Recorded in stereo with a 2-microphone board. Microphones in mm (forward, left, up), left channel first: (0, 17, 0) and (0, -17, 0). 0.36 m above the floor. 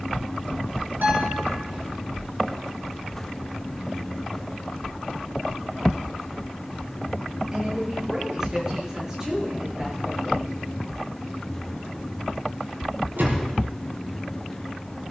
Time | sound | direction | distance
1.0 | a guitar | 70° right (ahead or behind) | 7 m
7.5 | a woman speaking | 15° right (ahead or behind) | 6.5 m
13.2 | a door slam | 65° right (ahead or behind) | 5.5 m